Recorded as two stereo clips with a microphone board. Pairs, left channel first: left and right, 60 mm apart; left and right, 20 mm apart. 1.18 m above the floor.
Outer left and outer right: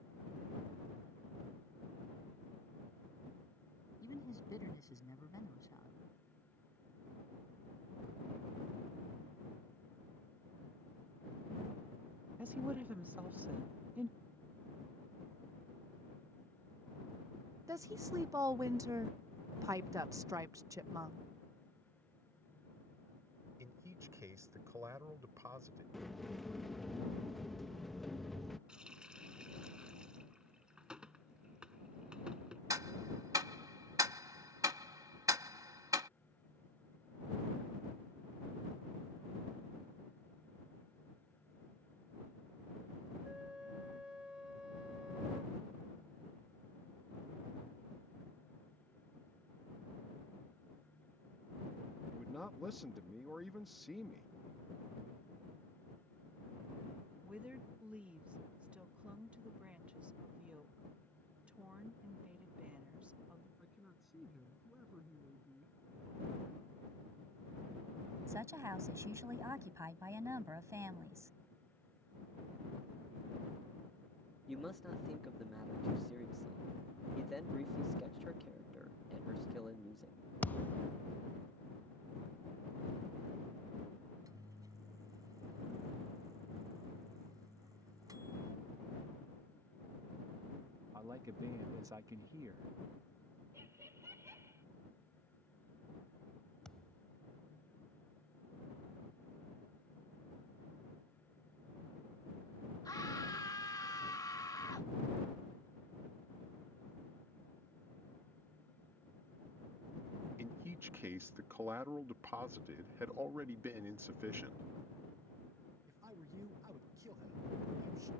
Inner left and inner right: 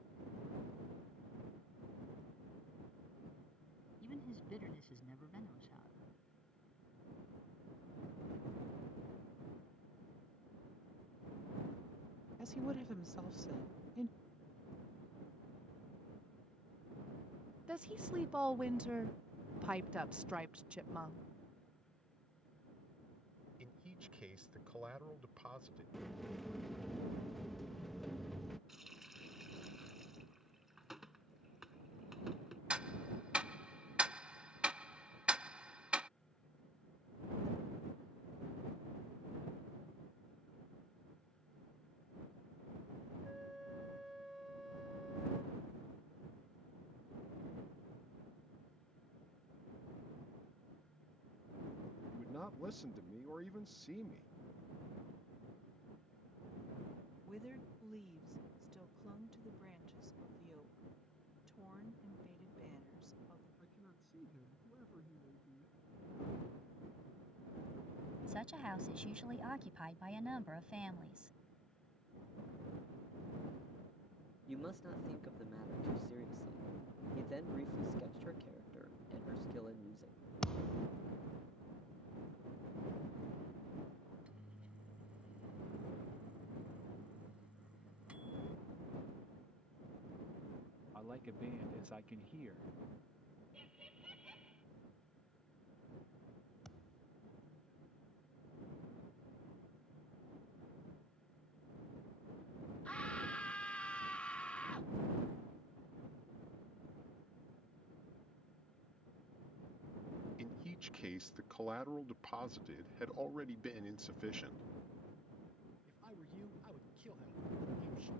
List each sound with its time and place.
4.0 s a man speaking: 70° left (ahead or behind); by 6.0 s 65° left (ahead or behind)
12.4 s a woman speaking: 30° right (ahead or behind)
17.7 s a woman speaking: 65° right (ahead or behind)
23.6 s a man speaking: 55° right (ahead or behind)
25.9 s a sliding door: 5° left (ahead or behind)
28.7 s a running tap: 15° right (ahead or behind)
32.7 s ticking: 70° right (ahead or behind)
43.2 s a flute: 15° right (ahead or behind)
52.1 s a man speaking: centre (ahead or behind)
57.2 s a woman speaking: 20° right (ahead or behind)
63.6 s a man speaking: centre (ahead or behind)
68.3 s a woman speaking: 50° right (ahead or behind)
74.5 s a man speaking: centre (ahead or behind)
80.4 s a thud: 30° left (ahead or behind)
84.1 s a microwave: 75° right (ahead or behind)
90.9 s a man speaking: 70° right (ahead or behind)
93.5 s laughter: 55° right (ahead or behind)
96.7 s a thud: 10° left (ahead or behind)
102.8 s a scream: 80° left
110.4 s a man speaking: 40° right (ahead or behind)
115.9 s a man speaking: 65° right (ahead or behind)